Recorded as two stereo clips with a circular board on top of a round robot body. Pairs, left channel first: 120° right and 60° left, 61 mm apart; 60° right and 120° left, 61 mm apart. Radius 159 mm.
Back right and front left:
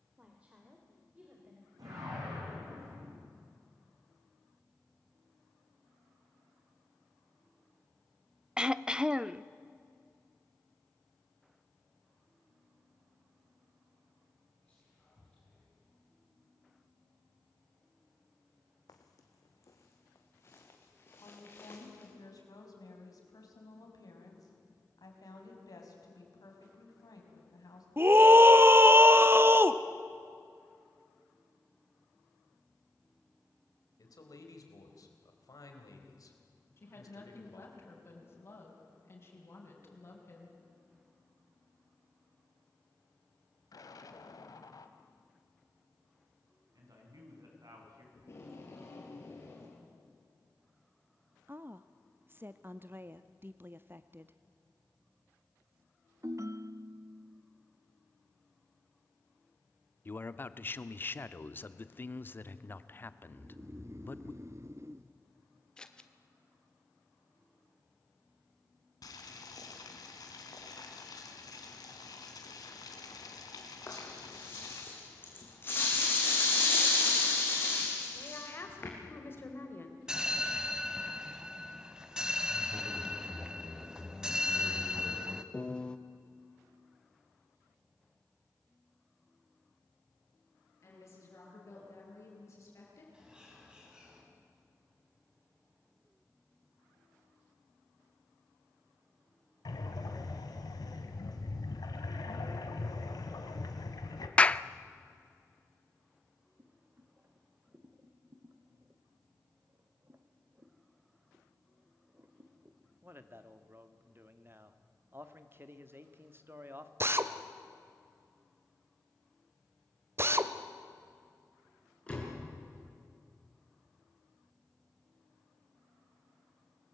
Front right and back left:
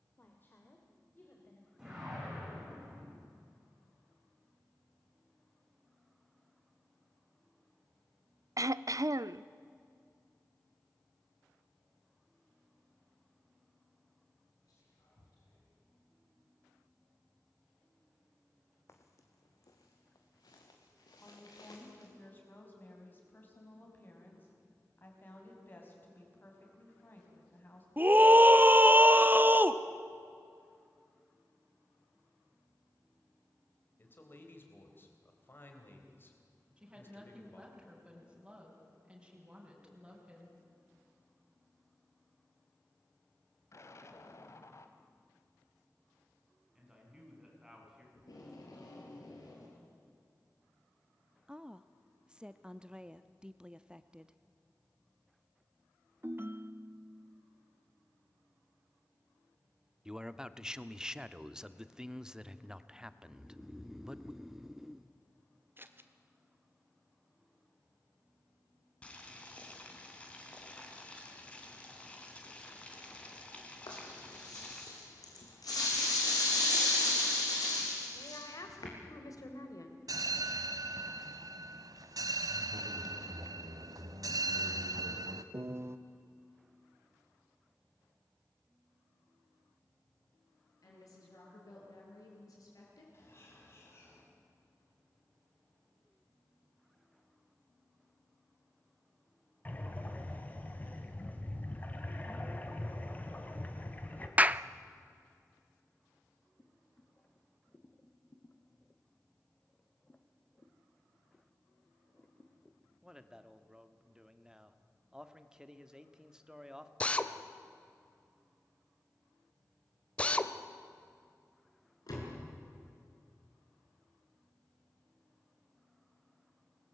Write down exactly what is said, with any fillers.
My child, you have been a When a friend compares Rosemary's personal appearance, I found it best to be perfectly frank with the house. It's a lady's voice, a fine lady's. She had Mister nothing Higginbotham. left her but his love, and she wanted to love him. And I knew that thou hearest. Ah, said Andrea, deeply affected. You are about to show me shadows of the things that have not happened, but... May I ask for Mister Mannion? And Missus Rockerbilt never even suspected? What had that old rogue been doing now? Offering Kitty his eighteenth story off?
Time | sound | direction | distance
0.2 | a woman speaking | 5° right | 2.5 m
1.8 | a whoosh | 40° left | 6.5 m
8.6 | throat clearing | 135° left | 0.6 m
14.6 | whispering | 50° right | 6.5 m
18.9 | footsteps | 100° right | 1.6 m
21.2 | a woman speaking | 115° right | 5 m
28.0 | a scream | 85° left | 0.9 m
34.0 | a man speaking | 110° right | 4 m
36.8 | a woman speaking | 165° right | 4 m
43.7 | an explosion | 100° right | 1.5 m
46.8 | a man speaking | 40° left | 5.5 m
48.1 | tape being pulled | 75° right | 5 m
51.5 | a woman speaking | 55° left | 0.8 m
56.2 | a ringtone | 75° left | 0.6 m
60.0 | a man speaking | 165° right | 1.1 m
63.3 | snoring | 40° left | 0.8 m
65.8 | scissors | 165° left | 1.6 m
69.0 | boiling | 130° right | 3 m
73.9 | a rattle | 65° right | 6 m
78.1 | a woman speaking | 70° right | 3 m
80.1 | a bell | 140° left | 0.9 m
85.5 | a piano | 165° left | 0.7 m
90.8 | a woman speaking | 80° right | 8.5 m
93.1 | a bird | 15° right | 5 m
99.7 | breathing | 125° right | 1.8 m
104.4 | a clap | 175° left | 0.7 m
106.6 | boiling | 10° left | 0.9 m
113.0 | a man speaking | 50° left | 1.7 m
117.0 | a drill | 10° left | 0.9 m
122.1 | a door slam | 50° right | 6.5 m